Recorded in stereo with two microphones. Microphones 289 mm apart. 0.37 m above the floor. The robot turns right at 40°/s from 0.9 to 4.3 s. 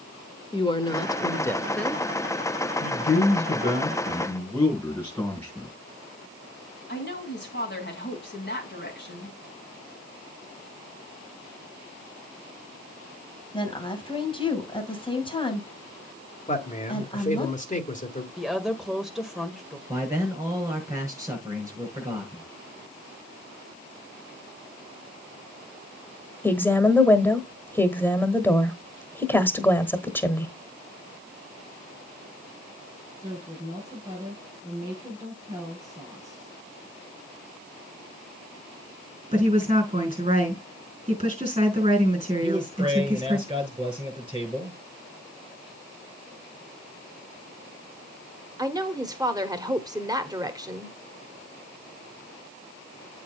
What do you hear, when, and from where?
0.5 s a woman speaking: 15° left (ahead or behind), 0.8 m; by 2.0 s centre (ahead or behind), 0.8 m
2.8 s a man speaking: 115° left, 5 m; by 5.7 s 175° left, 5 m
6.9 s a woman speaking: 40° left (ahead or behind), 3 m
13.5 s a woman speaking: 20° left (ahead or behind), 2.5 m
16.5 s a man speaking: 25° left (ahead or behind), 1.4 m
18.4 s a woman speaking: centre (ahead or behind), 1.5 m
19.9 s a man speaking: 10° right (ahead or behind), 6.5 m
26.4 s a woman speaking: 5° left (ahead or behind), 1.0 m
33.2 s a woman speaking: 15° right (ahead or behind), 6.5 m
39.3 s a woman speaking: 20° right (ahead or behind), 5 m
42.4 s a man speaking: 15° right (ahead or behind), 7.5 m
48.6 s a woman speaking: 15° right (ahead or behind), 1.1 m